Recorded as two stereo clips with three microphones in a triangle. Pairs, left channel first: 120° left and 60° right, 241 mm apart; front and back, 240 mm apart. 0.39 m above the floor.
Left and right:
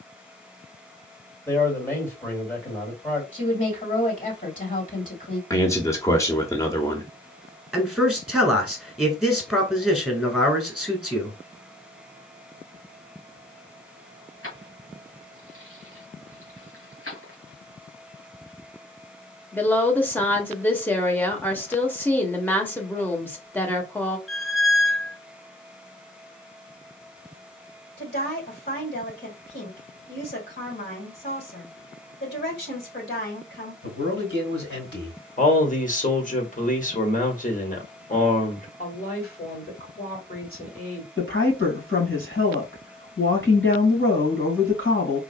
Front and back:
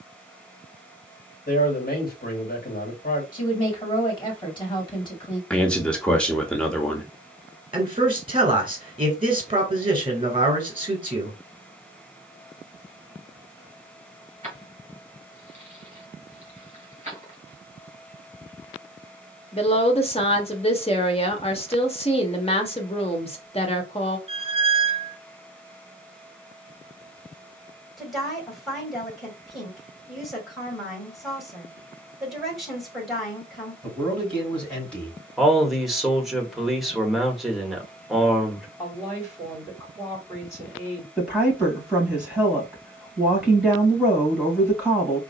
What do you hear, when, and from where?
1.5 s a man speaking: 40° left, 1.8 m
3.3 s a woman speaking: 70° left, 3 m
5.5 s a man speaking: 75° left, 0.8 m
7.7 s a man speaking: 140° right, 1.3 m
14.4 s keys jangling: 115° left, 2 m
19.5 s a woman speaking: 45° left, 1.0 m
24.3 s a squeak: 150° right, 0.6 m
28.0 s a woman speaking: 90° left, 2 m
33.8 s a man speaking: 85° left, 3 m
35.4 s a man speaking: 90° left, 1.2 m
38.8 s a woman speaking: 75° left, 3 m
41.2 s a woman speaking: 95° left, 2.5 m